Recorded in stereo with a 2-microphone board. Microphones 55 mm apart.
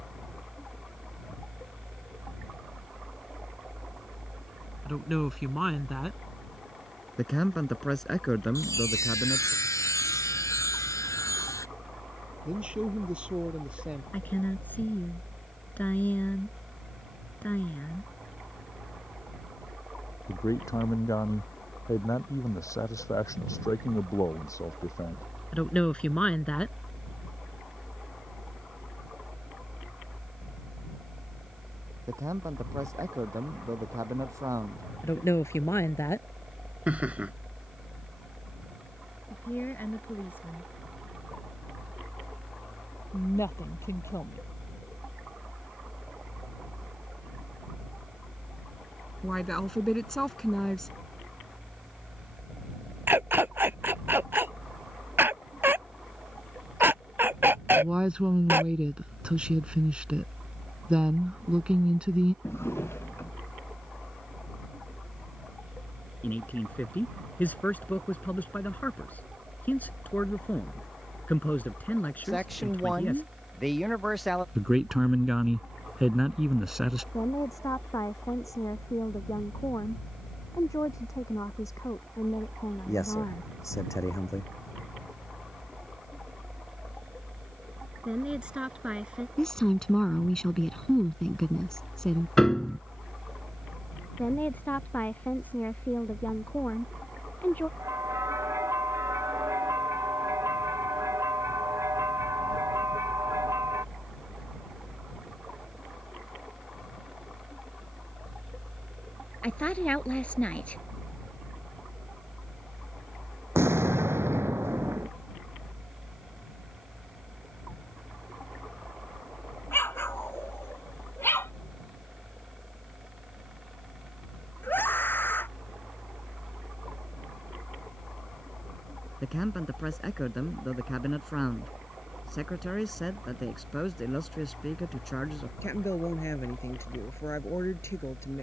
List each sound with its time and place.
4.8 s a woman speaking: 5° right (ahead or behind)
7.2 s a man speaking: 10° left (ahead or behind)
8.6 s a chime: 70° left (ahead or behind)
12.4 s a man speaking: 20° right (ahead or behind)
14.1 s a woman speaking: 30° left (ahead or behind)
20.3 s a man speaking: 75° left (ahead or behind)
25.5 s a woman speaking: 20° left (ahead or behind)
32.1 s a man speaking: 70° right (ahead or behind)
35.0 s a woman speaking: 60° left (ahead or behind)
36.9 s laughter: 25° right (ahead or behind)
39.3 s a woman speaking: 40° left (ahead or behind)
43.1 s a woman speaking: 55° left (ahead or behind)
49.2 s a woman speaking: 10° left (ahead or behind)
53.1 s a dog barking: 45° right (ahead or behind)
57.8 s a woman speaking: 20° right (ahead or behind)
62.4 s a drawer: 50° left (ahead or behind)
66.2 s a man speaking: 30° left (ahead or behind)
72.2 s a man speaking: centre (ahead or behind)
74.5 s a man speaking: 10° right (ahead or behind)
77.1 s a woman speaking: 80° left
82.9 s a man speaking: 70° left (ahead or behind)
88.0 s a woman speaking: 20° right (ahead or behind)
89.4 s a woman speaking: 10° left (ahead or behind)
92.4 s a piano: 10° left (ahead or behind)
94.2 s a woman speaking: 30° left (ahead or behind)
97.8 s a bell: 60° right (ahead or behind)
109.4 s a woman speaking: 20° left (ahead or behind)
113.5 s an explosion: 50° right (ahead or behind)
119.7 s an explosion: 45° left (ahead or behind)
124.6 s a scream: 40° left (ahead or behind)
129.2 s a man speaking: 5° left (ahead or behind)
135.6 s a woman speaking: 55° left (ahead or behind)